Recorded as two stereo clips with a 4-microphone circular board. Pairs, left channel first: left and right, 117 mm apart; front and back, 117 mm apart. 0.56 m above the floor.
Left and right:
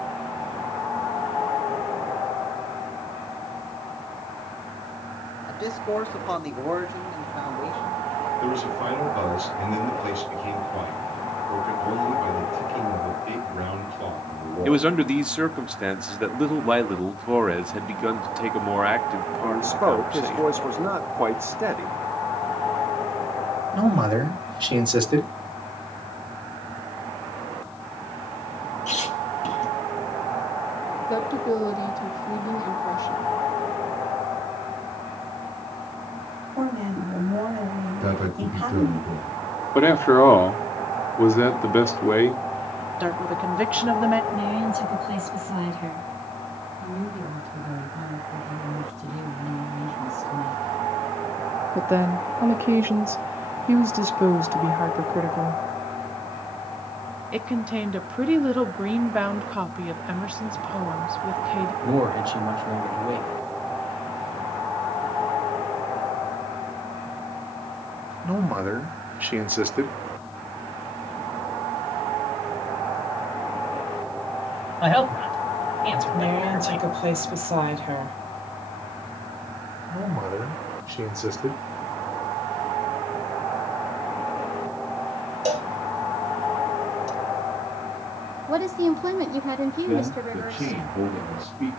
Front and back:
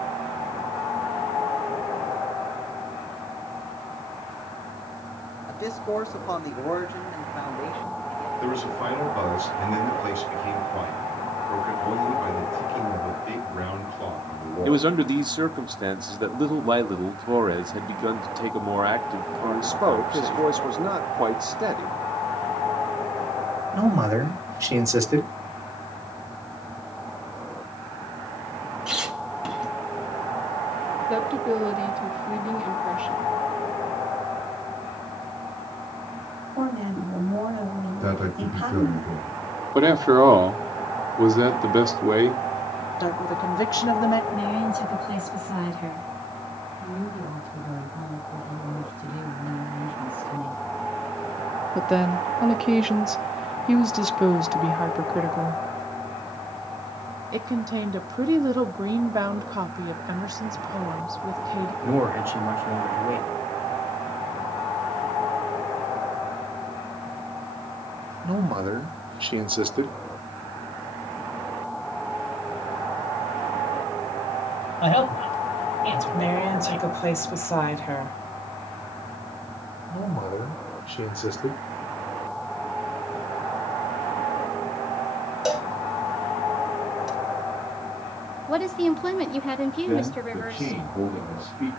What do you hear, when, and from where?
5.5 s a man speaking: 60° left, 1.4 m; by 8.3 s 80° right, 2 m
8.4 s a man speaking: 115° right, 6 m
14.6 s a man speaking: 165° right, 0.8 m
19.4 s a man speaking: 150° right, 0.9 m
23.7 s a man speaking: 125° right, 1.9 m
28.9 s a squeak: 95° left, 1.0 m
31.1 s a woman speaking: 105° left, 0.9 m
36.6 s a woman speaking: 130° right, 3.5 m
38.0 s a man speaking: 115° right, 6.5 m
39.8 s a man speaking: 145° left, 1.0 m
43.0 s a woman speaking: 20° right, 1.0 m
44.3 s a woman speaking: 130° right, 8 m
46.8 s a woman speaking: 105° right, 4 m
51.8 s a woman speaking: 100° right, 0.6 m
57.3 s a woman speaking: 160° right, 0.8 m
61.8 s a man speaking: 120° right, 1.6 m
68.2 s a man speaking: 160° right, 0.9 m
74.8 s a woman speaking: 5° right, 3 m
76.1 s a woman speaking: 65° right, 2.5 m
79.9 s a man speaking: 30° right, 1.3 m
85.5 s a cowbell: 95° right, 3 m
88.5 s a woman speaking: 80° right, 0.9 m
89.9 s a man speaking: 105° right, 5 m